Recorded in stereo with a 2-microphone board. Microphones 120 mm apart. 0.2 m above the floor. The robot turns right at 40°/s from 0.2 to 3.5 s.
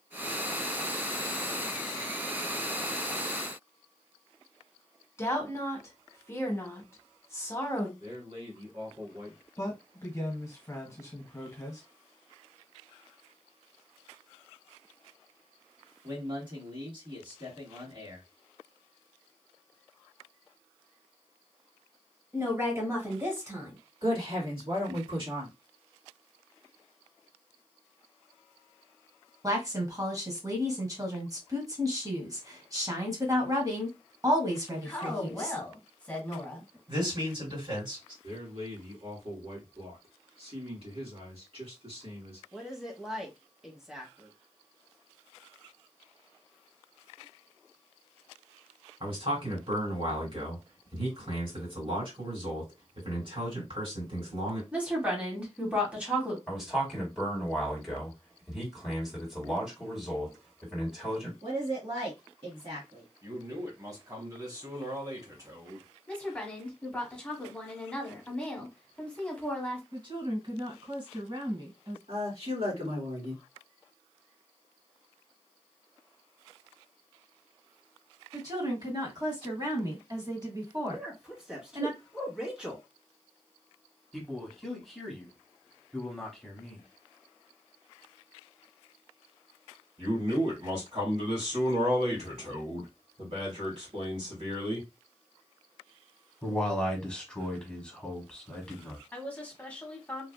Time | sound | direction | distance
5.2 | a woman speaking | 20° left (ahead or behind) | 1.0 m
8.0 | a man speaking | 55° right (ahead or behind) | 1.6 m
9.6 | a man speaking | 25° left (ahead or behind) | 1.6 m
16.0 | a man speaking | 40° right (ahead or behind) | 2 m
22.3 | a woman speaking | 25° right (ahead or behind) | 1.4 m
24.0 | a woman speaking | 50° right (ahead or behind) | 2 m
29.4 | a woman speaking | 30° right (ahead or behind) | 1.3 m
34.9 | a woman speaking | 15° left (ahead or behind) | 1.7 m
36.9 | a man speaking | 45° right (ahead or behind) | 2.5 m
38.2 | a man speaking | 55° right (ahead or behind) | 2 m
42.5 | a woman speaking | 5° right (ahead or behind) | 1.0 m
49.0 | a man speaking | 50° right (ahead or behind) | 2.5 m
54.7 | a woman speaking | 10° right (ahead or behind) | 1.2 m
56.5 | a man speaking | centre (ahead or behind) | 1.8 m
61.4 | a woman speaking | 40° right (ahead or behind) | 1.7 m
63.2 | a man speaking | 30° right (ahead or behind) | 1.3 m
66.1 | a woman speaking | 10° left (ahead or behind) | 1.1 m
69.9 | a woman speaking | 40° right (ahead or behind) | 1.7 m
72.1 | a man speaking | 55° right (ahead or behind) | 2 m
78.3 | a woman speaking | 35° right (ahead or behind) | 1.8 m
80.9 | a man speaking | 5° right (ahead or behind) | 1.5 m
84.1 | a man speaking | centre (ahead or behind) | 1.0 m
90.0 | a man speaking | 55° right (ahead or behind) | 2 m
96.4 | a man speaking | 10° left (ahead or behind) | 1.4 m
99.1 | a woman speaking | 10° left (ahead or behind) | 1.3 m